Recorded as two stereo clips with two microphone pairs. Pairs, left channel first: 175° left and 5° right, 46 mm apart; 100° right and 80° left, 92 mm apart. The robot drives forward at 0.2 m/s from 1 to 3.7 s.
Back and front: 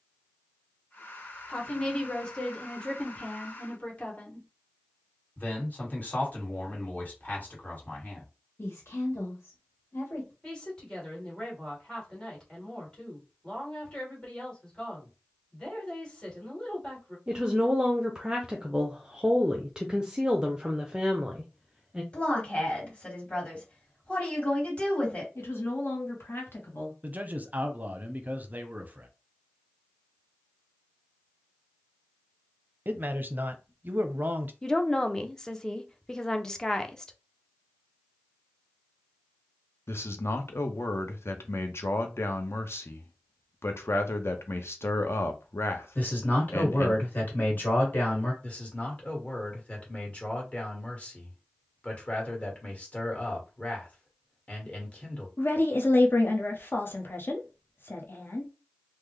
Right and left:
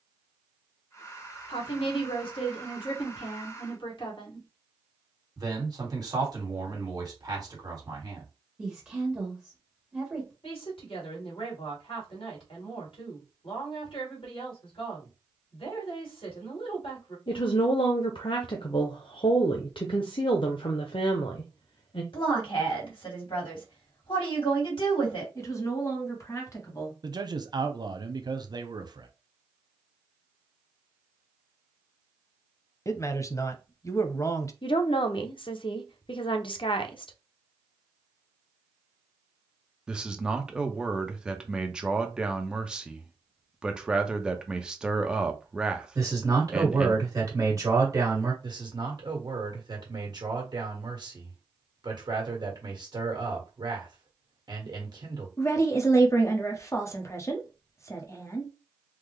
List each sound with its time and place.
1.5 s a woman speaking: 105° right, 1.2 m; by 4.5 s 125° right, 1.4 m
5.4 s a man speaking: 125° left, 1.6 m
8.6 s a woman speaking: 155° left, 1.3 m
10.4 s a woman speaking: 110° right, 1.9 m
17.3 s a woman speaking: 75° right, 0.5 m
22.1 s a woman speaking: 120° right, 2.0 m
25.4 s a woman speaking: 155° right, 1.3 m
27.0 s a man speaking: 45° left, 0.5 m
32.9 s a man speaking: 40° right, 0.5 m
34.6 s a woman speaking: 110° right, 0.6 m
39.9 s a man speaking: 160° left, 0.7 m
46.0 s a man speaking: 130° left, 1.7 m
48.4 s a man speaking: 120° left, 1.4 m
55.4 s a woman speaking: 155° right, 0.8 m